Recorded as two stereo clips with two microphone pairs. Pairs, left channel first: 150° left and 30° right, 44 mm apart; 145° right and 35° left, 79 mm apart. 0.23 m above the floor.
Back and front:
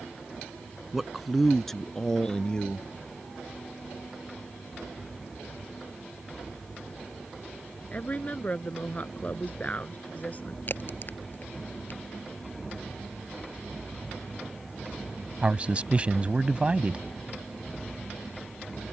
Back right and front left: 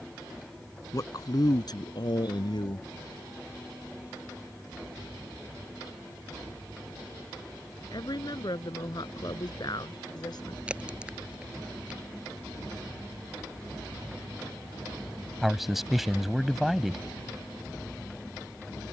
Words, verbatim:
What clue to all in you? Every member of the Mohawk Club was bound to this land. Our suspicions were divided.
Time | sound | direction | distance
0.9 | a man speaking | 115° right | ?
7.9 | a woman speaking | 160° right | ?
10.7 | a crack | 110° left | ?
15.4 | a man speaking | 50° right | ?